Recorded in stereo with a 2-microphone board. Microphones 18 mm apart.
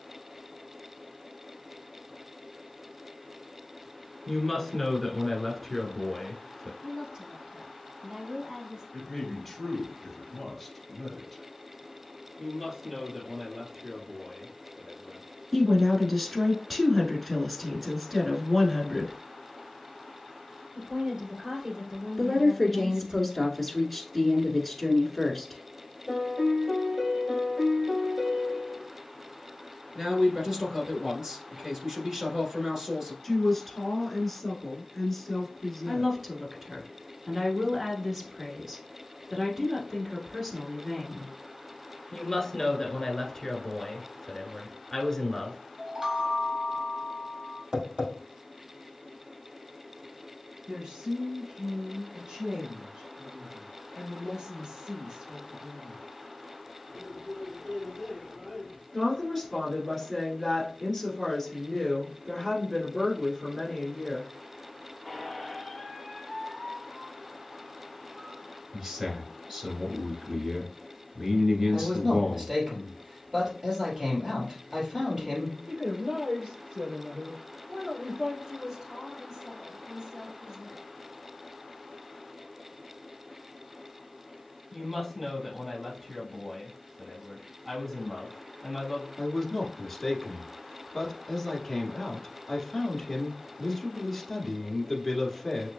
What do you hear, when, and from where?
4.3 s a woman speaking: 5° left (ahead or behind), 1.4 m
6.8 s a woman speaking: 55° right (ahead or behind), 3 m
8.9 s a man speaking: 5° left (ahead or behind), 2 m
12.4 s a woman speaking: 30° right (ahead or behind), 2.5 m
15.5 s a woman speaking: centre (ahead or behind), 1.1 m
20.8 s a woman speaking: 45° right (ahead or behind), 1.9 m
22.2 s a woman speaking: 5° left (ahead or behind), 1.1 m
26.1 s a piano: 25° right (ahead or behind), 1.6 m
29.9 s a man speaking: 30° right (ahead or behind), 1.2 m
33.2 s a woman speaking: 10° left (ahead or behind), 1.1 m
35.9 s a woman speaking: 15° right (ahead or behind), 1.3 m
42.1 s a woman speaking: 25° left (ahead or behind), 1.1 m
45.8 s a chime: 30° right (ahead or behind), 0.6 m
47.7 s tapping: 60° right (ahead or behind), 2.5 m
50.7 s a woman speaking: 45° right (ahead or behind), 2.5 m
56.9 s a man speaking: 25° right (ahead or behind), 1.6 m
58.9 s a woman speaking: centre (ahead or behind), 1.5 m
65.0 s a squeak: 25° right (ahead or behind), 0.6 m
68.7 s a man speaking: 30° right (ahead or behind), 1.5 m
71.7 s a man speaking: 20° right (ahead or behind), 2.5 m
75.7 s a woman speaking: 50° right (ahead or behind), 2 m
78.5 s a woman speaking: 25° right (ahead or behind), 2.5 m
84.7 s a woman speaking: 5° left (ahead or behind), 2.5 m
89.2 s a man speaking: centre (ahead or behind), 1.1 m